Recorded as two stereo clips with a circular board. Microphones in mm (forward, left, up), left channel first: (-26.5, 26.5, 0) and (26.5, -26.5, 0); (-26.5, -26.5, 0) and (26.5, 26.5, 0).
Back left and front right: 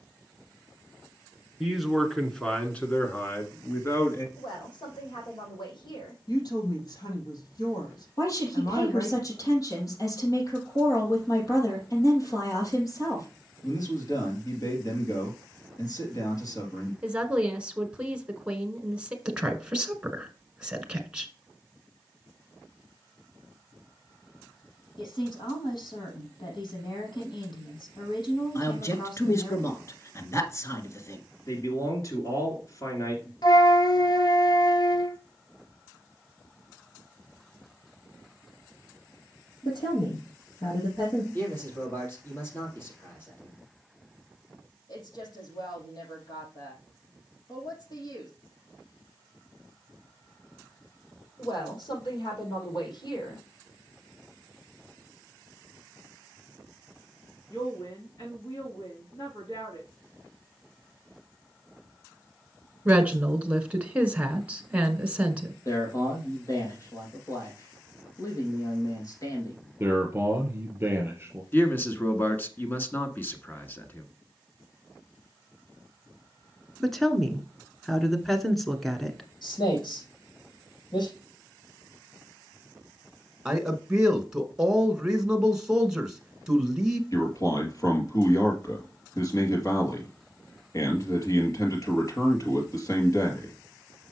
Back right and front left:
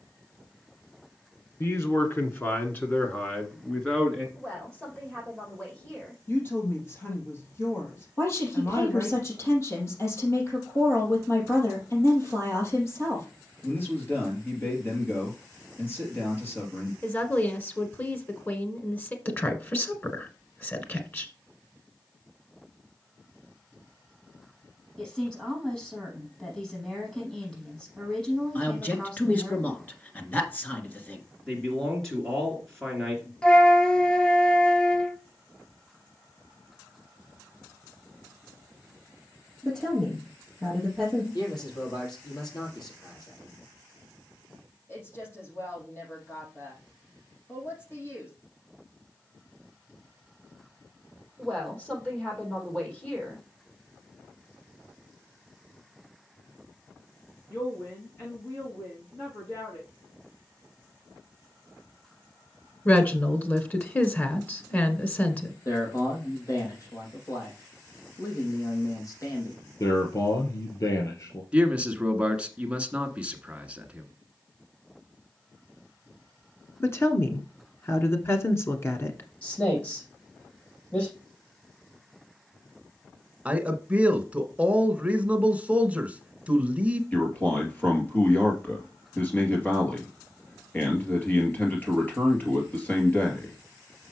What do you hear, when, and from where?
1.6 s a man speaking: 125° right, 1.4 m; by 4.3 s 145° left, 1.5 m
4.4 s a woman speaking: 155° left, 4.5 m
6.3 s a woman speaking: 165° left, 3.5 m
8.2 s a woman speaking: 175° left, 4 m
13.6 s a man speaking: 165° left, 3.5 m
17.0 s a woman speaking: 105° right, 1.3 m
19.2 s a woman speaking: 110° right, 1.5 m
25.0 s a woman speaking: 145° left, 5 m
28.6 s a man speaking: 165° left, 1.5 m
31.5 s a man speaking: 145° left, 2.5 m
33.4 s a flute: 150° left, 0.6 m
39.6 s a woman speaking: 140° left, 5 m
41.3 s a man speaking: 165° right, 3.5 m
44.9 s a woman speaking: 165° left, 5 m
51.4 s a woman speaking: 150° left, 3.5 m
57.5 s a woman speaking: 170° left, 5.5 m
62.9 s a woman speaking: 95° right, 1.2 m
65.7 s a man speaking: straight behind, 5 m
69.8 s a man speaking: 105° right, 3 m
71.5 s a man speaking: 105° left, 1.1 m
76.8 s a woman speaking: 140° right, 1.2 m
79.4 s a man speaking: 155° left, 5.5 m
83.5 s a man speaking: 15° left, 1.0 m
87.1 s a man speaking: 165° left, 2 m